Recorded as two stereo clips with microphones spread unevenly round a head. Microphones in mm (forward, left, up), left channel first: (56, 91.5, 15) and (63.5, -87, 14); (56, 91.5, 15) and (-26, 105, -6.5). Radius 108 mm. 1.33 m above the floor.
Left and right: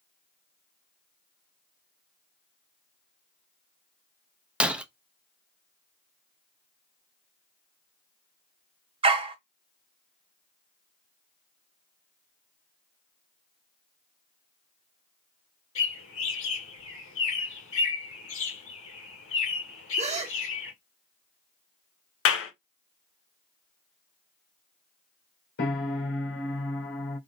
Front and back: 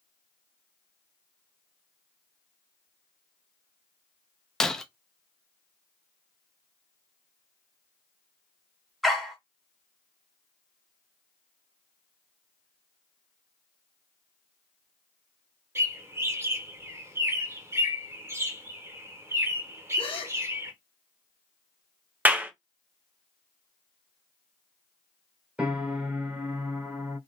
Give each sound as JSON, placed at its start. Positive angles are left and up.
{"t": 4.6, "sound": "breaking glass", "azimuth_deg": -15, "distance_m": 0.6}
{"t": 9.0, "sound": "a dog barking", "azimuth_deg": -75, "distance_m": 1.1}
{"t": 15.8, "sound": "a bird", "azimuth_deg": 115, "distance_m": 2.5}
{"t": 20.0, "sound": "a gasp", "azimuth_deg": -35, "distance_m": 1.2}
{"t": 22.2, "sound": "a clap", "azimuth_deg": 100, "distance_m": 1.3}
{"t": 25.6, "sound": "a piano", "azimuth_deg": 90, "distance_m": 2.0}